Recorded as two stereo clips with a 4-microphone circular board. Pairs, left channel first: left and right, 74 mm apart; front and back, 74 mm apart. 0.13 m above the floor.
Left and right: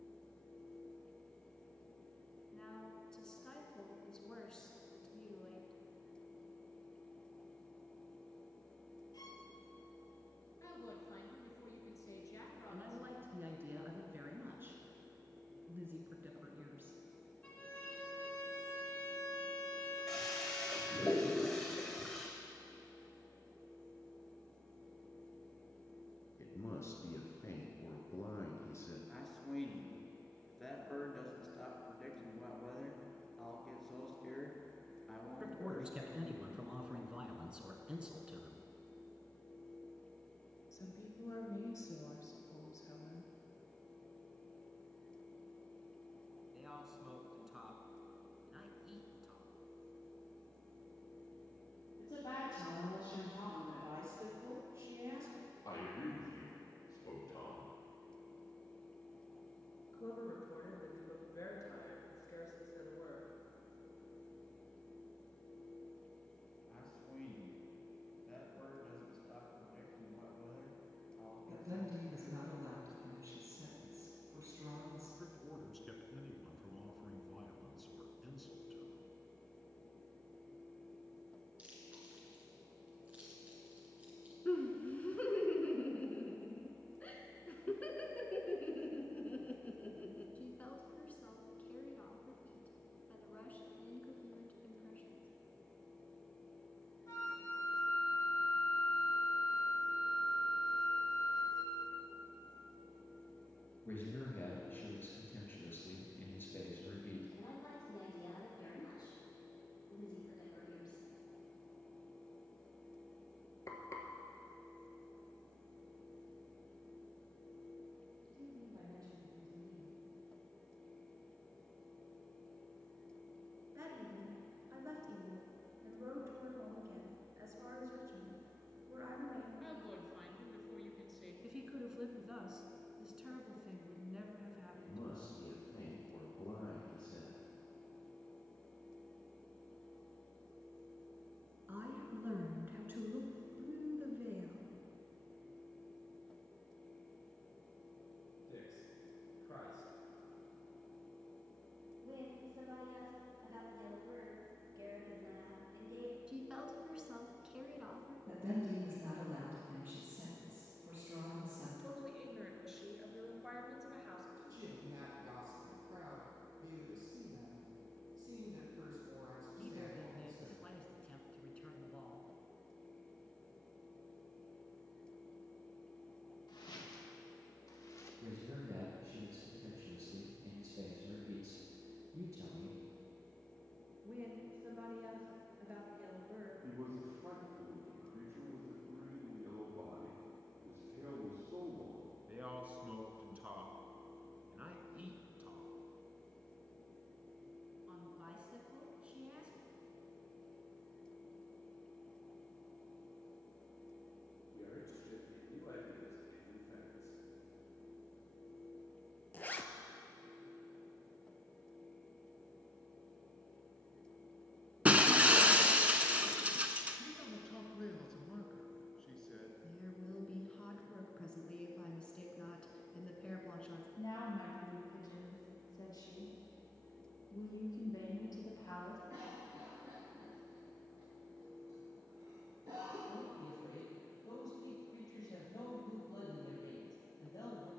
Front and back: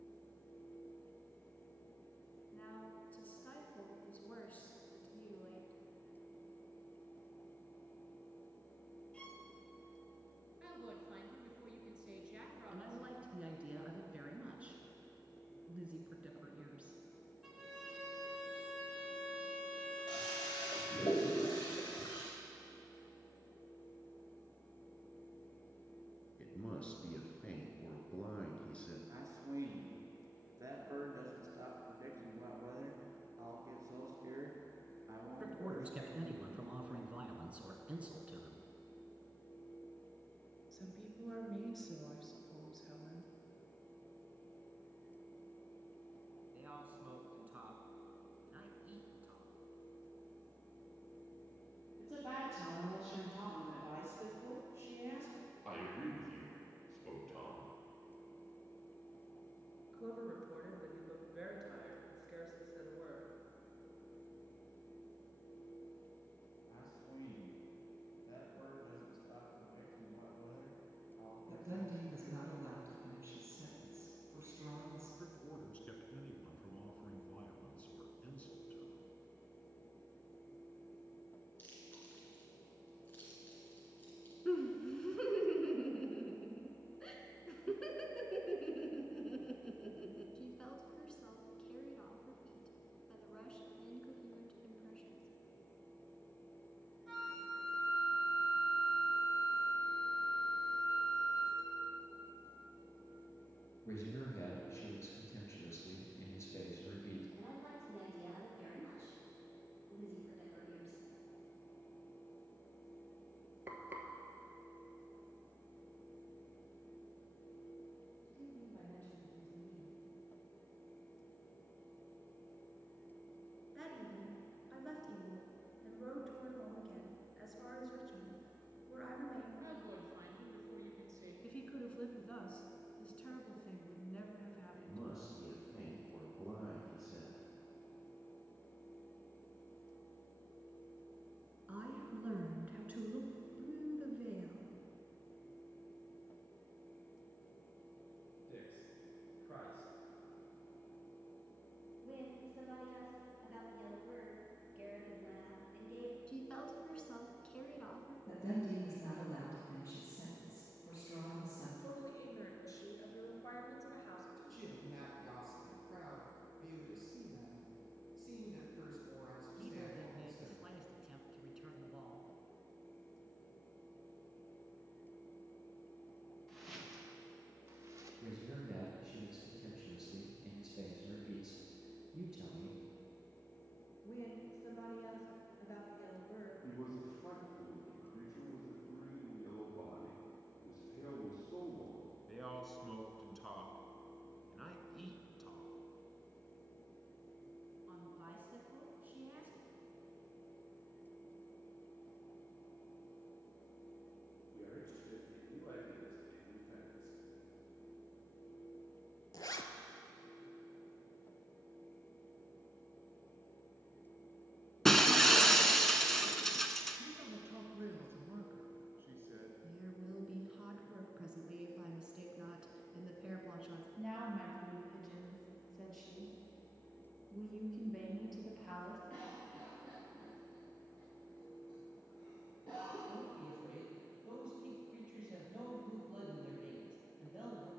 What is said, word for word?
Now, to stifle is worse than to mutilate. I'll go and find him before you can say Jack Robinson. And I liked the idea of it very much. Lizzie pricked up her ears. It must be a faint or blind, he said. I swear, that bird doesn't stop predicting wet weather. I'll get so scared, I won't. Strict orders kept anyone from offering violence or insult to him. Some people are made so, I suppose, Helen. They all smoke and talk, and I eat and talk. It's a bad time unless you're talking advice, Bickle, she asked. I agree with you, spoke Tom. Clover reported that he looked very tired and scarcely said a word. I'm swinging. That bird doesn't stop predicting what weather. But Dundee was not allowed to finish his sentence, for Strong's strict orders kept anyone from offering violence or insult to him. She felt herself carried off her feet by the rush of incoherent impressions. Raising her head, she looked contemptuously in his face to repeat, and I liked the idea of it very much. Lizzie pricked up her ears. That evening, I left Eden and rode toward home again, as far as Richmond, where I remained. I'll go and find him before you can say. If he could have lived with us, this terrible thing would never have happened. It must be a faint or blind, he said. I have learned how to look through the veil. Dix. Christ. When somebody asked about the yellow bird, Garrett would laugh, and Dave. She felt herself carried off her. But Dundee was not allowed to finish his sentence, for Strong sat. Totally ignorant, was she, of the requirements of a housekeeper? Jim, that gossiping crowd, they would have seen that movie. Seen that first four hours. Neither of them made the slightest attempt to return the ball. Raising her head, she looks contemptuously in his face and repeats, you tell me. When somebody asked about the yellow bird. It was a frightful looking creature with a green yellow body. His tail was so long. They all smoked and talked, and I eat and talk. On a bicycle, she asked. We are interested in new ideas and new facts. On the top rail as a marker, she said. There will be hot work presently, if I mistake not, in the Père Blanchard's. Now, my pretty pigeons, said she, will you convey me to the palace? Don't be afraid. Those pink creatures have no blue blood in their veins, and they'll work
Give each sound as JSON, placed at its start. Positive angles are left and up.
{"t": 2.5, "sound": "a woman speaking", "azimuth_deg": 25, "distance_m": 1.4}
{"t": 9.1, "sound": "a violin", "azimuth_deg": 75, "distance_m": 0.9}
{"t": 10.6, "sound": "a woman speaking", "azimuth_deg": 105, "distance_m": 1.6}
{"t": 12.7, "sound": "a woman speaking", "azimuth_deg": -120, "distance_m": 1.4}
{"t": 17.4, "sound": "a violin", "azimuth_deg": 110, "distance_m": 1.6}
{"t": 20.1, "sound": "a toilet flushing", "azimuth_deg": 5, "distance_m": 2.5}
{"t": 26.4, "sound": "a man speaking", "azimuth_deg": 70, "distance_m": 1.4}
{"t": 29.1, "sound": "a man speaking", "azimuth_deg": 175, "distance_m": 1.6}
{"t": 35.4, "sound": "a man speaking", "azimuth_deg": -140, "distance_m": 1.1}
{"t": 40.7, "sound": "a woman speaking", "azimuth_deg": 90, "distance_m": 1.5}
{"t": 46.5, "sound": "a man speaking", "azimuth_deg": -165, "distance_m": 1.1}
{"t": 52.0, "sound": "a woman speaking", "azimuth_deg": 95, "distance_m": 3.5}
{"t": 53.5, "sound": "a woman speaking", "azimuth_deg": -125, "distance_m": 2.5}
{"t": 55.6, "sound": "a man speaking", "azimuth_deg": 90, "distance_m": 3.5}
{"t": 59.9, "sound": "a woman speaking", "azimuth_deg": 100, "distance_m": 2.5}
{"t": 66.7, "sound": "a man speaking", "azimuth_deg": 10, "distance_m": 3.0}
{"t": 71.5, "sound": "a woman speaking", "azimuth_deg": -125, "distance_m": 3.5}
{"t": 75.2, "sound": "a man speaking", "azimuth_deg": 0, "distance_m": 1.1}
{"t": 81.6, "sound": "chewing", "azimuth_deg": -35, "distance_m": 2.0}
{"t": 84.5, "sound": "laughter", "azimuth_deg": 65, "distance_m": 1.1}
{"t": 90.3, "sound": "a woman speaking", "azimuth_deg": 65, "distance_m": 1.2}
{"t": 97.1, "sound": "a flute", "azimuth_deg": 90, "distance_m": 1.9}
{"t": 103.8, "sound": "a man speaking", "azimuth_deg": 40, "distance_m": 2.5}
{"t": 107.3, "sound": "a woman speaking", "azimuth_deg": 90, "distance_m": 3.5}
{"t": 113.7, "sound": "frying", "azimuth_deg": 125, "distance_m": 1.1}
{"t": 118.2, "sound": "a woman speaking", "azimuth_deg": -65, "distance_m": 4.0}
{"t": 123.8, "sound": "a woman speaking", "azimuth_deg": -90, "distance_m": 2.0}
{"t": 129.6, "sound": "a woman speaking", "azimuth_deg": 180, "distance_m": 1.5}
{"t": 131.4, "sound": "a woman speaking", "azimuth_deg": -30, "distance_m": 1.2}
{"t": 134.7, "sound": "a man speaking", "azimuth_deg": 100, "distance_m": 4.0}
{"t": 141.7, "sound": "a woman speaking", "azimuth_deg": -130, "distance_m": 1.6}
{"t": 148.5, "sound": "a man speaking", "azimuth_deg": 60, "distance_m": 3.0}
{"t": 152.0, "sound": "a woman speaking", "azimuth_deg": -110, "distance_m": 3.0}
{"t": 156.3, "sound": "a woman speaking", "azimuth_deg": -40, "distance_m": 1.0}
{"t": 158.3, "sound": "a woman speaking", "azimuth_deg": -45, "distance_m": 2.5}
{"t": 161.8, "sound": "a woman speaking", "azimuth_deg": -10, "distance_m": 1.7}
{"t": 164.4, "sound": "a man speaking", "azimuth_deg": -90, "distance_m": 3.0}
{"t": 169.6, "sound": "a man speaking", "azimuth_deg": 120, "distance_m": 1.0}
{"t": 176.5, "sound": "footsteps", "azimuth_deg": 90, "distance_m": 2.5}
{"t": 178.2, "sound": "a man speaking", "azimuth_deg": -100, "distance_m": 2.0}
{"t": 184.0, "sound": "a woman speaking", "azimuth_deg": -30, "distance_m": 2.0}
{"t": 186.6, "sound": "a man speaking", "azimuth_deg": -50, "distance_m": 2.5}
{"t": 192.3, "sound": "a man speaking", "azimuth_deg": -85, "distance_m": 1.1}
{"t": 197.9, "sound": "a woman speaking", "azimuth_deg": -150, "distance_m": 1.7}
{"t": 204.5, "sound": "a man speaking", "azimuth_deg": 55, "distance_m": 3.5}
{"t": 209.3, "sound": "a zipper", "azimuth_deg": 25, "distance_m": 0.6}
{"t": 214.8, "sound": "breaking glass", "azimuth_deg": -75, "distance_m": 0.5}
{"t": 217.0, "sound": "a man speaking", "azimuth_deg": 165, "distance_m": 1.4}
{"t": 219.6, "sound": "a woman speaking", "azimuth_deg": 135, "distance_m": 1.2}
{"t": 224.0, "sound": "a woman speaking", "azimuth_deg": 90, "distance_m": 2.5}
{"t": 229.1, "sound": "a cough", "azimuth_deg": -70, "distance_m": 3.0}
{"t": 233.1, "sound": "a woman speaking", "azimuth_deg": 105, "distance_m": 3.5}